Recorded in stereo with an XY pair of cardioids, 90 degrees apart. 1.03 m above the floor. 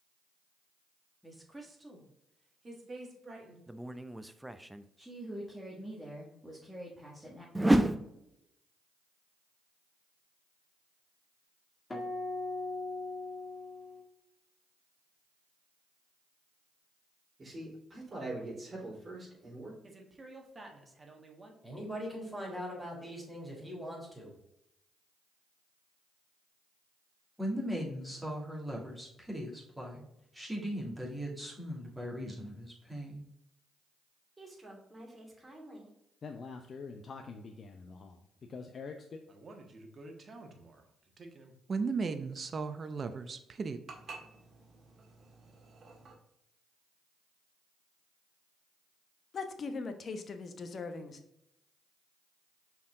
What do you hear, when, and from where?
1.2 s a woman speaking: straight ahead, 1.8 m; by 3.6 s 40° right, 3.5 m
3.7 s a man speaking: 5° right, 0.6 m
5.0 s a woman speaking: straight ahead, 1.8 m
7.5 s a whoosh: 10° right, 0.6 m
11.9 s a guitar: 25° left, 1.7 m
17.4 s a man speaking: 35° right, 3.5 m
19.8 s a man speaking: 25° right, 1.5 m
21.6 s a man speaking: 5° left, 3.5 m
27.4 s a woman speaking: 5° right, 2.5 m
34.4 s a woman speaking: 15° right, 3 m
36.2 s a man speaking: 50° left, 0.6 m
39.3 s a man speaking: 40° right, 1.5 m
41.7 s a woman speaking: 40° right, 0.6 m
43.9 s dishes clattering: 45° right, 1.6 m
49.3 s a woman speaking: 50° left, 0.9 m